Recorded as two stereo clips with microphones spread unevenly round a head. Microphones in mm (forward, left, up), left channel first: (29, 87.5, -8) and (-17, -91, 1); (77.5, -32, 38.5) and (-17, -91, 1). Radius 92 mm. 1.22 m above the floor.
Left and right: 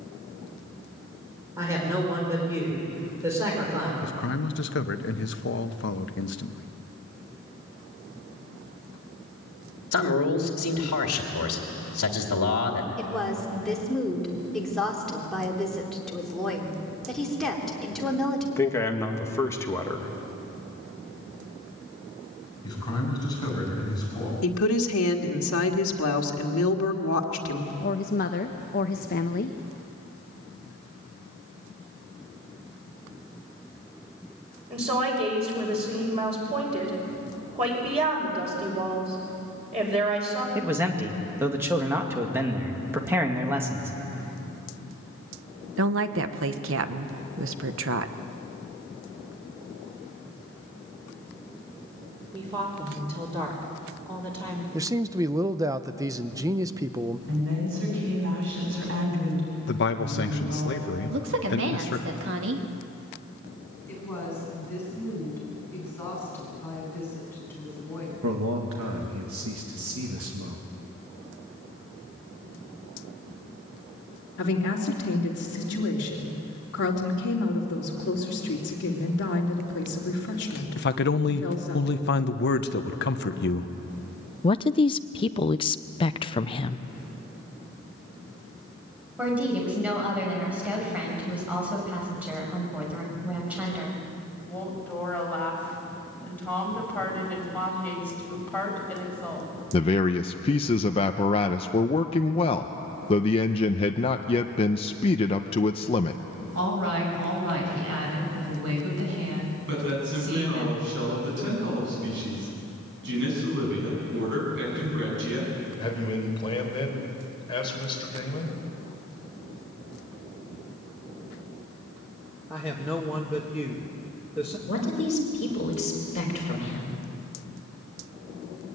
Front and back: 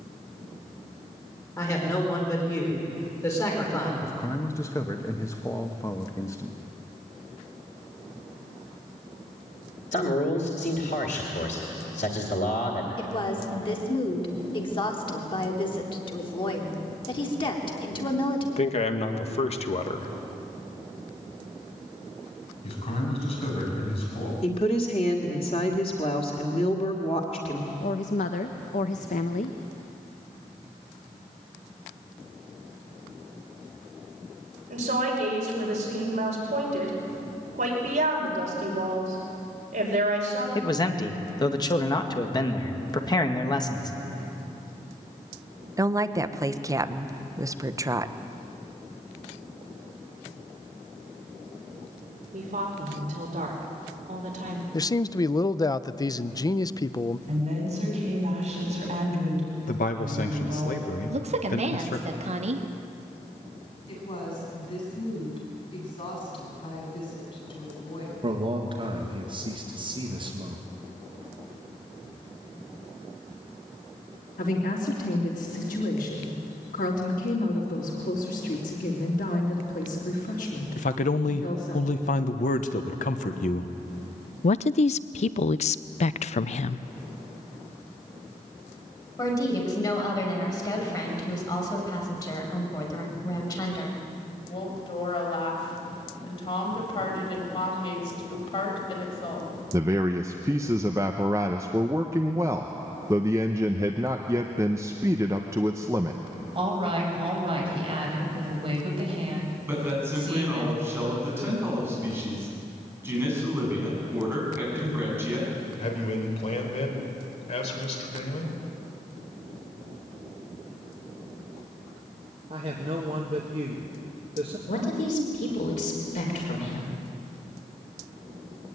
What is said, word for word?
I have no one but you to sacrifice. His crime was discovered and his fall followed instantly. Some rules seemed harsh at Thorson, such as the law that... It was in this mood, exhausted by a visit to his lawyer, that he stepped into a military... I think I am not the first to utter. His crime was discovered and his fall. He put his hand inside his blouse and Milburn watched him. Or his mother, or his family. And so I gazed where the Singing Mouse pointed, quite beyond the dusty walls. And there I saw... It was empty, though the children ought to have been there, preparing their lessons. Don't like that place, Captain, whispered Trot. We fought them until dark, all the time. There seems to be little doubt that these ingenious people... And then Sir Kavash and Sir Andred... The Bible sanctions slavery. Looks like a man, said Connie. It was this mood, exhausted by a visit to his lawyer. For a long time, he had ceased to see the smoke. Having ascertained its situation, Carlton came out of those closer streets again and dined at a place of refreshment. If I could only, only find the words that would comfort you. What did these people expect from him? Or indeed, it was no other than our scout friend, who was also a passenger on board the Ramchunder. Wolf Dora laughed, and Tom departed in hot haste to impart an insult. The various pieces of apparatus were working well, though the engine had not yet been speeded up to its limit. All right, all right, he added, with a wave of the hand. But that's simply an olive shell of the tentacles species. Genus Olivia, order Ectogregia. Have you any plan then? Asked Mister Finley. I have no one but you. The what did these people expect from him?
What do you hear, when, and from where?
1.6 s a man speaking: 30° right, 4.5 m
4.0 s a man speaking: 105° left, 1.0 m
9.9 s a man speaking: 75° left, 2 m
13.0 s a woman speaking: 10° right, 3.5 m
18.6 s a man speaking: straight ahead, 1.7 m
22.6 s a man speaking: 5° left, 7.5 m
24.4 s a woman speaking: 90° left, 1.8 m
27.8 s a woman speaking: 30° left, 0.9 m
34.7 s a woman speaking: 165° right, 5.5 m
40.5 s a man speaking: 25° right, 2 m
45.8 s a woman speaking: 100° right, 1.2 m
52.3 s a woman speaking: 170° right, 3.5 m
54.7 s a man speaking: 30° right, 0.7 m
57.3 s a woman speaking: 130° right, 8.5 m
59.7 s a man speaking: 45° left, 1.0 m
61.1 s a woman speaking: 130° right, 1.8 m
63.9 s a woman speaking: 5° right, 9 m
68.2 s a man speaking: 115° right, 1.9 m
74.4 s a woman speaking: 45° left, 3 m
80.8 s a man speaking: 60° left, 1.1 m
84.4 s a man speaking: 30° left, 0.6 m
89.2 s a woman speaking: 20° right, 6 m
94.5 s a woman speaking: 5° right, 6.5 m
99.7 s a man speaking: 140° left, 0.6 m
106.5 s a woman speaking: 110° right, 7.5 m
109.7 s a man speaking: 75° right, 9.5 m
115.8 s a man speaking: 10° left, 4.5 m
122.5 s a man speaking: 175° left, 1.7 m
124.7 s a man speaking: 20° left, 6 m